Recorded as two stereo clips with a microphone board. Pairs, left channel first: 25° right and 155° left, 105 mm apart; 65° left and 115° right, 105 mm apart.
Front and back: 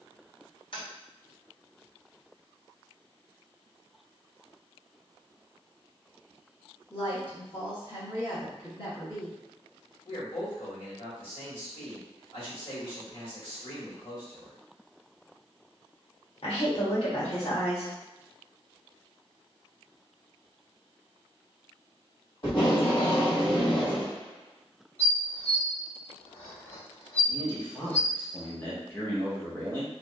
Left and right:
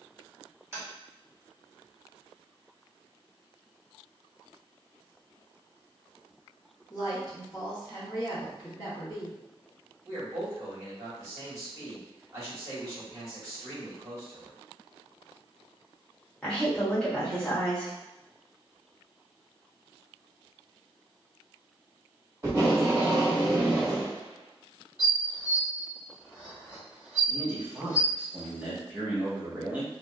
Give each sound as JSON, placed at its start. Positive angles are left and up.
{"t": 0.7, "sound": "tapping", "azimuth_deg": -55, "distance_m": 1.1}
{"t": 6.9, "sound": "a woman speaking", "azimuth_deg": 5, "distance_m": 1.3}
{"t": 10.1, "sound": "a man speaking", "azimuth_deg": -50, "distance_m": 1.6}
{"t": 16.4, "sound": "a woman speaking", "azimuth_deg": -10, "distance_m": 1.2}
{"t": 22.4, "sound": "tape being pulled", "azimuth_deg": -50, "distance_m": 1.5}
{"t": 25.0, "sound": "dishes clattering", "azimuth_deg": -25, "distance_m": 1.7}
{"t": 27.3, "sound": "a man speaking", "azimuth_deg": -60, "distance_m": 0.9}